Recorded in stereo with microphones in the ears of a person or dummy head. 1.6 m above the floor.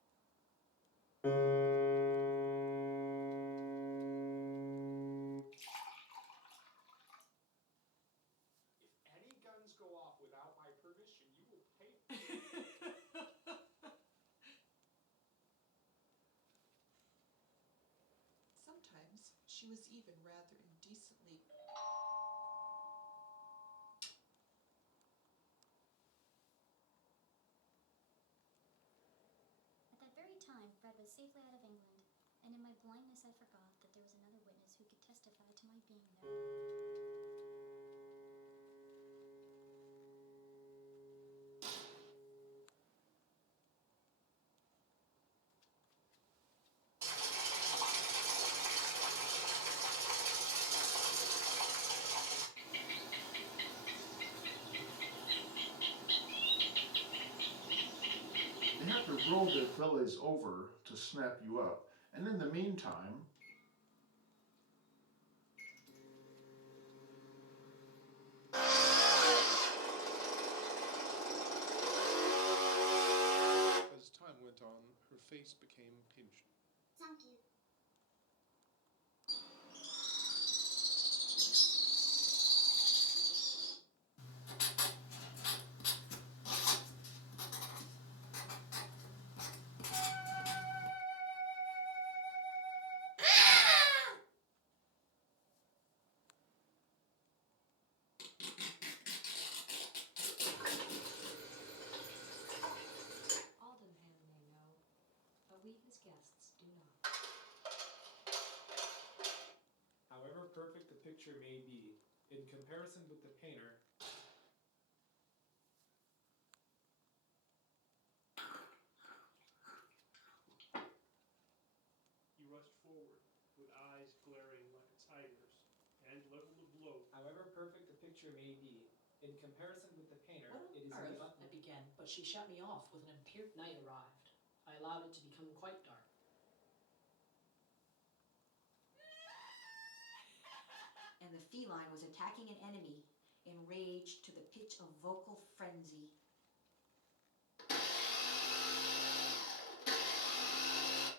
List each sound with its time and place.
1.2 s a piano: 10° left (ahead or behind), 0.7 m
5.5 s a splash: 35° left (ahead or behind), 0.6 m
8.8 s a man speaking: 15° right (ahead or behind), 1.8 m
12.1 s a giggle: 20° left (ahead or behind), 0.7 m
18.6 s a woman speaking: 70° right (ahead or behind), 0.6 m
21.5 s a chime: 5° left (ahead or behind), 3 m
24.0 s a snare drum: 30° left (ahead or behind), 1.4 m
29.9 s a woman speaking: 70° right (ahead or behind), 0.7 m
36.2 s a piano: 25° right (ahead or behind), 2.5 m
41.6 s a gunshot: 40° right (ahead or behind), 0.6 m
47.0 s boiling: 15° right (ahead or behind), 2 m
52.6 s a bird: 20° left (ahead or behind), 1.0 m
58.8 s a man speaking: 50° right (ahead or behind), 0.8 m
63.4 s a microwave: 55° left (ahead or behind), 0.5 m
68.5 s a drill: 20° left (ahead or behind), 1.7 m
73.9 s a man speaking: 50° right (ahead or behind), 0.5 m
77.0 s a woman speaking: 25° right (ahead or behind), 1.2 m
79.3 s a bird: 20° left (ahead or behind), 0.9 m
84.2 s writing: 75° left (ahead or behind), 0.9 m
89.9 s a flute: 45° left (ahead or behind), 1.6 m
93.2 s a scream: 10° right (ahead or behind), 2 m
98.2 s tearing paper: 50° left (ahead or behind), 1.5 m
100.5 s a running tap: 15° left (ahead or behind), 1.9 m
103.6 s a woman speaking: 30° right (ahead or behind), 2.5 m
107.0 s a dropped coin: 30° right (ahead or behind), 1.2 m
110.1 s a man speaking: 40° left (ahead or behind), 0.9 m
114.0 s a gunshot: 25° right (ahead or behind), 2.5 m
118.4 s chewing: 45° left (ahead or behind), 1.1 m
122.4 s a man speaking: 40° right (ahead or behind), 1.6 m
127.1 s a man speaking: 40° left (ahead or behind), 1.5 m
130.5 s a woman speaking: 25° right (ahead or behind), 2.5 m
133.5 s a man speaking: 20° left (ahead or behind), 1.4 m
138.9 s crying: 10° left (ahead or behind), 1.1 m
141.2 s a woman speaking: 70° left (ahead or behind), 1.1 m
147.6 s a blender: 60° left (ahead or behind), 0.9 m